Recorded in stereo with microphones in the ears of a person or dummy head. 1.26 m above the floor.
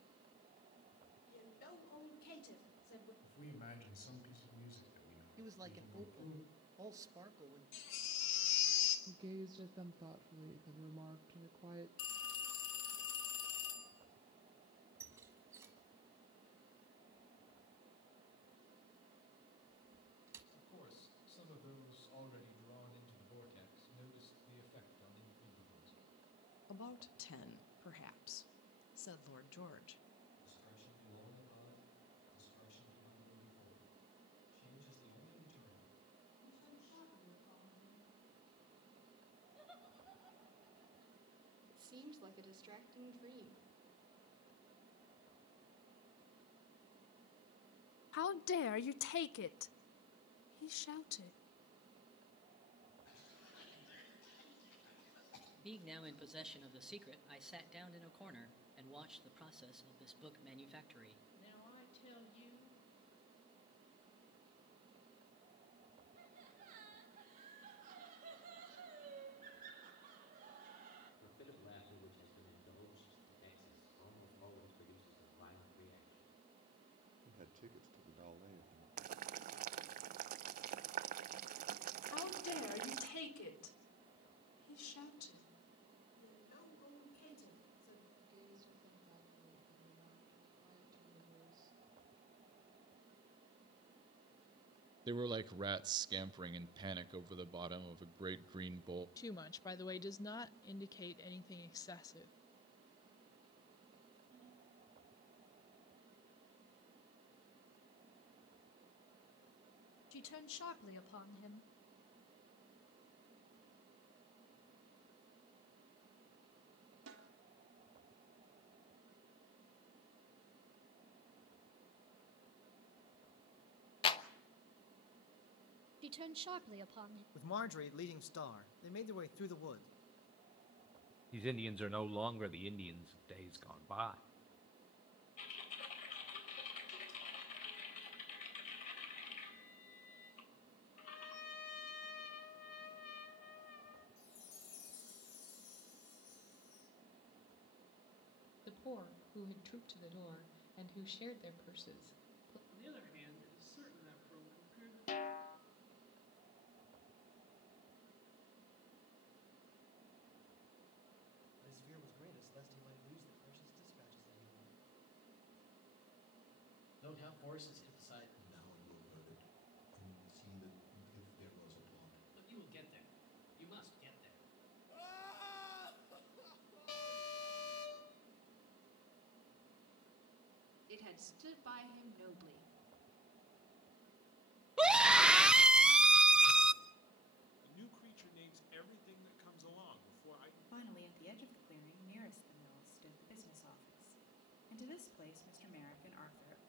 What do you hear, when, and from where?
1.3 s a woman speaking: 50° left (ahead or behind), 5.5 m; by 3.1 s 55° left (ahead or behind), 4.5 m
3.2 s a man speaking: 45° left (ahead or behind), 3.5 m
5.4 s a man speaking: 20° right (ahead or behind), 2 m
7.7 s a baby crying: 65° left (ahead or behind), 2.5 m
9.1 s a woman speaking: 25° right (ahead or behind), 1.1 m
12.0 s a phone ringing: 70° left (ahead or behind), 3 m
15.0 s a squeak: 15° right (ahead or behind), 1.4 m
20.5 s a man speaking: 35° left (ahead or behind), 7.5 m
26.7 s a woman speaking: 70° left (ahead or behind), 1.1 m
30.4 s a man speaking: 70° left (ahead or behind), 9.5 m
36.4 s a woman speaking: 85° left, 9.5 m
39.5 s laughter: 5° right (ahead or behind), 7.5 m
41.7 s a woman speaking: 25° right (ahead or behind), 3.5 m
48.1 s a woman speaking: 65° left (ahead or behind), 0.6 m
53.0 s a cough: 70° left (ahead or behind), 9.5 m
55.6 s a man speaking: 5° right (ahead or behind), 2 m
61.4 s a woman speaking: 30° left (ahead or behind), 3 m
66.2 s laughter: 50° right (ahead or behind), 2.5 m
71.2 s a man speaking: 60° left (ahead or behind), 3.5 m
77.2 s a man speaking: 35° right (ahead or behind), 1.3 m
79.0 s boiling: 50° right (ahead or behind), 0.6 m
82.1 s a woman speaking: 90° left, 3.5 m
86.1 s a woman speaking: 50° left (ahead or behind), 5.5 m
88.2 s a woman speaking: 25° right (ahead or behind), 5.5 m
95.1 s a man speaking: 25° right (ahead or behind), 0.7 m
99.2 s a woman speaking: 15° left (ahead or behind), 0.7 m
104.3 s a ringtone: centre (ahead or behind), 9.5 m
110.1 s a woman speaking: 65° left (ahead or behind), 1.5 m
117.1 s a snare drum: 75° right (ahead or behind), 3 m
124.0 s a clap: 25° left (ahead or behind), 1.0 m
126.0 s a woman speaking: 35° right (ahead or behind), 0.9 m
127.3 s a man speaking: 75° left (ahead or behind), 0.9 m
131.3 s a man speaking: 5° right (ahead or behind), 0.5 m
135.4 s typing on a keyboard: 40° left (ahead or behind), 3.5 m
141.0 s a trumpet: 55° left (ahead or behind), 4 m
144.2 s a chime: 75° left (ahead or behind), 7 m
148.7 s a woman speaking: 25° left (ahead or behind), 2.5 m
152.7 s a woman speaking: centre (ahead or behind), 10 m
155.1 s a snare drum: 40° left (ahead or behind), 1.0 m
161.6 s a man speaking: 20° right (ahead or behind), 6 m
167.0 s a man speaking: 40° left (ahead or behind), 6 m
168.4 s a man speaking: 70° left (ahead or behind), 6 m
172.3 s a man speaking: 50° left (ahead or behind), 6 m
174.9 s crying: 15° left (ahead or behind), 2 m
176.9 s an alarm: 50° left (ahead or behind), 8.5 m
180.9 s a woman speaking: 75° right (ahead or behind), 3.5 m
184.8 s a scream: 5° right (ahead or behind), 0.9 m
187.6 s a man speaking: 85° left, 1.6 m
190.7 s a woman speaking: 45° left (ahead or behind), 2 m